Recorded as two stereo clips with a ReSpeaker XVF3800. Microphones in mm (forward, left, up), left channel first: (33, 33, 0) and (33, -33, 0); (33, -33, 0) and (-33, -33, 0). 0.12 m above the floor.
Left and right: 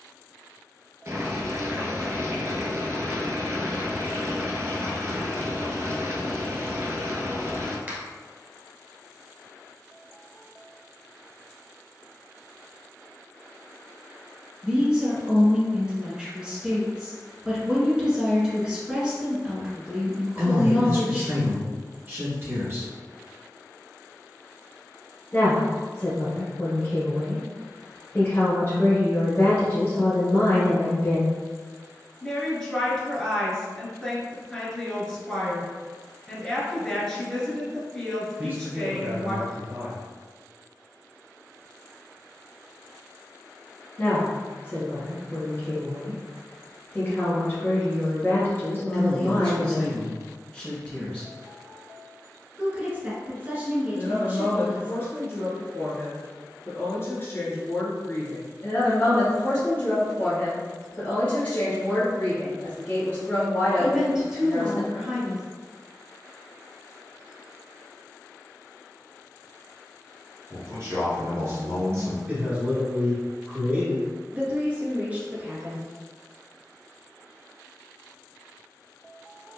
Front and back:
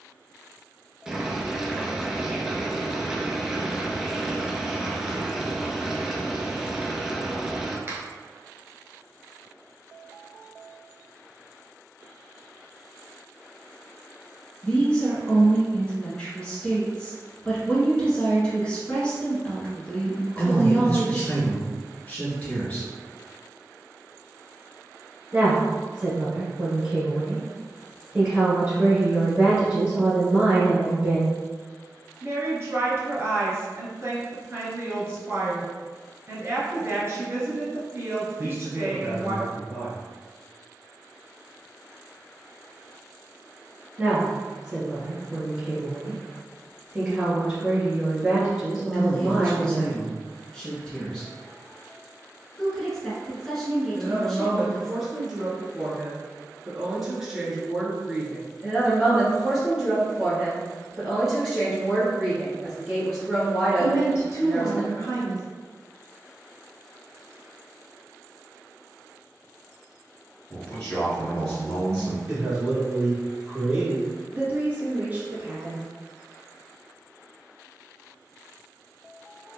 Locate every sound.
1.1 s boiling: 105° right, 0.9 m
7.9 s a finger snap: 140° right, 1.6 m
14.6 s a woman speaking: 40° right, 1.2 m
20.4 s a man speaking: 60° right, 2.0 m
25.3 s a woman speaking: 120° left, 1.3 m
32.2 s a woman speaking: 170° left, 1.4 m
38.4 s a man speaking: 140° right, 1.9 m
44.0 s a woman speaking: 105° left, 1.9 m
48.9 s a man speaking: 50° left, 1.1 m
52.6 s a woman speaking: 80° right, 1.2 m
53.9 s a woman speaking: 95° left, 1.6 m
58.6 s a woman speaking: 110° left, 1.7 m
63.8 s a woman speaking: 5° right, 1.4 m
70.5 s a man speaking: 75° right, 2.0 m
72.3 s a man speaking: 115° right, 1.9 m
74.3 s a woman speaking: 140° right, 1.3 m